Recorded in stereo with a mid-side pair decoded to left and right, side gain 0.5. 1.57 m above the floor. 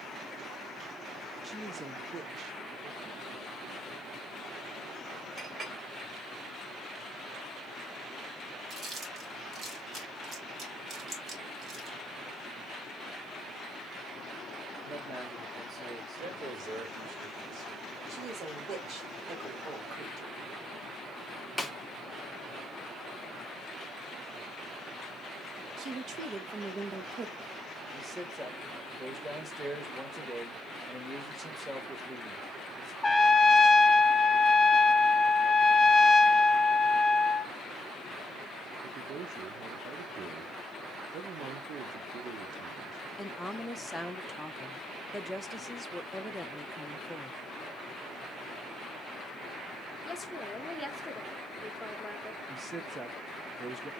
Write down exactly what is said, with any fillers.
She needs some push. She is a witch, like a old creature. She retreated from the window quickly. He sits up, goes downstairs once a day, and amuses himself with reading. An ominous sound of talking. The justices were evidently coming forth. Yesterday, only yesterday, replied Margaret. He sits up, goes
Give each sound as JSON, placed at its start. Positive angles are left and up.
{"t": 1.4, "sound": "a woman speaking", "azimuth_deg": -15, "distance_m": 0.9}
{"t": 5.4, "sound": "a clink", "azimuth_deg": -25, "distance_m": 2.0}
{"t": 8.7, "sound": "chewing", "azimuth_deg": -50, "distance_m": 2.5}
{"t": 14.8, "sound": "a man speaking", "azimuth_deg": -60, "distance_m": 2.5}
{"t": 16.2, "sound": "a man speaking", "azimuth_deg": -65, "distance_m": 3.0}
{"t": 18.1, "sound": "a woman speaking", "azimuth_deg": -50, "distance_m": 3.5}
{"t": 21.6, "sound": "a snare drum", "azimuth_deg": 0, "distance_m": 1.0}
{"t": 25.8, "sound": "a woman speaking", "azimuth_deg": -50, "distance_m": 1.9}
{"t": 27.9, "sound": "a man speaking", "azimuth_deg": -20, "distance_m": 1.9}
{"t": 33.0, "sound": "a trumpet", "azimuth_deg": 10, "distance_m": 0.7}
{"t": 38.8, "sound": "a man speaking", "azimuth_deg": -60, "distance_m": 1.1}
{"t": 43.2, "sound": "a woman speaking", "azimuth_deg": 0, "distance_m": 0.9}
{"t": 50.0, "sound": "a woman speaking", "azimuth_deg": 0, "distance_m": 1.6}
{"t": 52.5, "sound": "a man speaking", "azimuth_deg": -25, "distance_m": 1.4}